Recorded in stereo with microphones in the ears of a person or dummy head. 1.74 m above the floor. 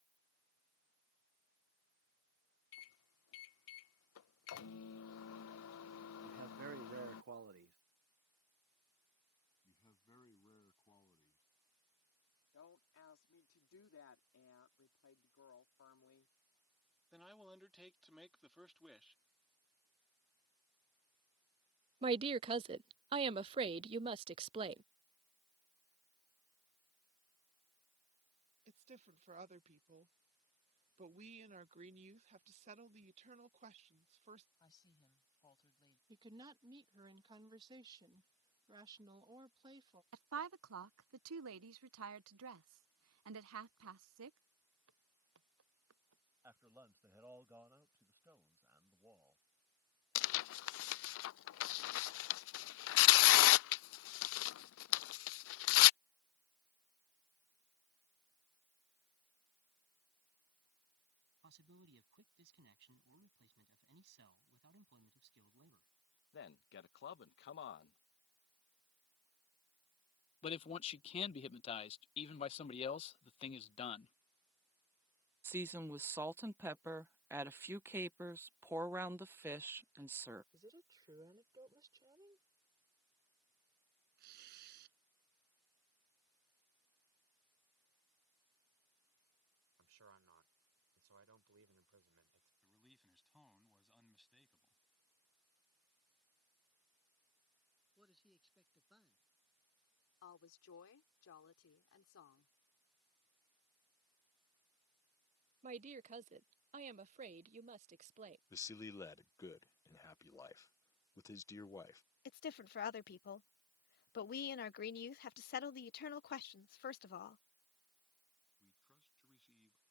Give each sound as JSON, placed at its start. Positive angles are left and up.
{"t": 2.7, "sound": "a microwave", "side_deg": 80}
{"t": 6.2, "sound": "a man speaking", "side_deg": -45}
{"t": 9.6, "sound": "a man speaking", "side_deg": 25}
{"t": 12.5, "sound": "a woman speaking", "side_deg": 85}
{"t": 17.1, "sound": "a man speaking", "side_deg": -5}
{"t": 22.0, "sound": "a woman speaking", "side_deg": -30}
{"t": 28.7, "sound": "a woman speaking", "side_deg": -40}
{"t": 34.6, "sound": "a woman speaking", "side_deg": 25}
{"t": 36.1, "sound": "a woman speaking", "side_deg": -25}
{"t": 40.1, "sound": "a woman speaking", "side_deg": -80}
{"t": 44.9, "sound": "footsteps", "side_deg": -80}
{"t": 46.4, "sound": "a man speaking", "side_deg": -10}
{"t": 50.1, "sound": "tearing paper", "side_deg": 75}
{"t": 61.4, "sound": "a man speaking", "side_deg": -65}
{"t": 66.3, "sound": "a man speaking", "side_deg": 65}
{"t": 70.4, "sound": "a man speaking", "side_deg": 40}
{"t": 75.4, "sound": "a woman speaking", "side_deg": -10}
{"t": 80.5, "sound": "a woman speaking", "side_deg": -20}
{"t": 84.2, "sound": "tearing paper", "side_deg": -55}
{"t": 89.8, "sound": "a man speaking", "side_deg": -85}
{"t": 92.6, "sound": "a man speaking", "side_deg": 5}
{"t": 98.0, "sound": "a man speaking", "side_deg": -5}
{"t": 100.2, "sound": "a woman speaking", "side_deg": 85}
{"t": 105.6, "sound": "a woman speaking", "side_deg": -40}
{"t": 108.5, "sound": "a man speaking", "side_deg": 20}
{"t": 112.2, "sound": "a woman speaking", "side_deg": 60}
{"t": 118.6, "sound": "a man speaking", "side_deg": 0}